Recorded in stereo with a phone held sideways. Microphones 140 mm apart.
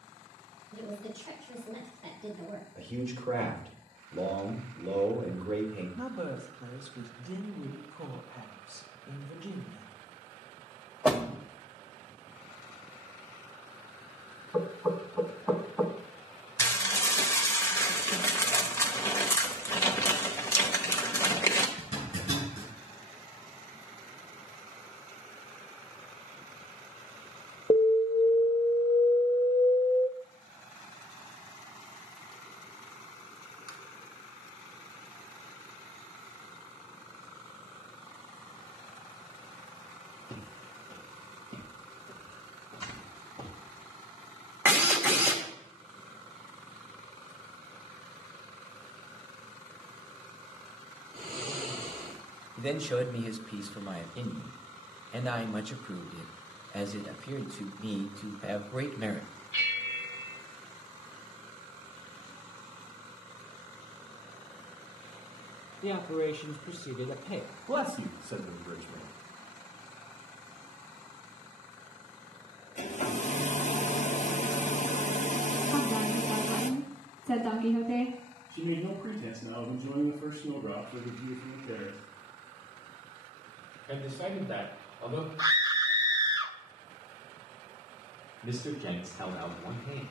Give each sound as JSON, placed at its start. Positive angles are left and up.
{"t": 0.7, "sound": "a woman speaking", "side_deg": -45, "distance_m": 3.5}
{"t": 2.8, "sound": "a man speaking", "side_deg": -55, "distance_m": 3.5}
{"t": 6.0, "sound": "a woman speaking", "side_deg": -50, "distance_m": 1.7}
{"t": 11.1, "sound": "a door slam", "side_deg": -10, "distance_m": 1.3}
{"t": 14.5, "sound": "knocking", "side_deg": -10, "distance_m": 1.1}
{"t": 16.6, "sound": "dishes clattering", "side_deg": 20, "distance_m": 0.9}
{"t": 21.8, "sound": "a zipper", "side_deg": -50, "distance_m": 5.0}
{"t": 27.7, "sound": "an alarm", "side_deg": 30, "distance_m": 0.5}
{"t": 33.7, "sound": "tapping", "side_deg": -30, "distance_m": 1.2}
{"t": 40.3, "sound": "footsteps", "side_deg": -65, "distance_m": 2.5}
{"t": 42.8, "sound": "snoring", "side_deg": -45, "distance_m": 2.5}
{"t": 44.6, "sound": "a drill", "side_deg": -15, "distance_m": 1.2}
{"t": 51.1, "sound": "snoring", "side_deg": -75, "distance_m": 3.0}
{"t": 52.6, "sound": "a man speaking", "side_deg": -5, "distance_m": 0.9}
{"t": 59.5, "sound": "a bell", "side_deg": -25, "distance_m": 2.0}
{"t": 65.8, "sound": "a man speaking", "side_deg": 50, "distance_m": 0.5}
{"t": 67.7, "sound": "a man speaking", "side_deg": -40, "distance_m": 1.2}
{"t": 72.8, "sound": "a hair dryer", "side_deg": 60, "distance_m": 0.7}
{"t": 75.7, "sound": "a woman speaking", "side_deg": 0, "distance_m": 1.5}
{"t": 78.5, "sound": "a man speaking", "side_deg": -35, "distance_m": 3.0}
{"t": 83.9, "sound": "a man speaking", "side_deg": -60, "distance_m": 5.0}
{"t": 85.4, "sound": "a scream", "side_deg": -25, "distance_m": 0.7}
{"t": 88.4, "sound": "a man speaking", "side_deg": -20, "distance_m": 1.3}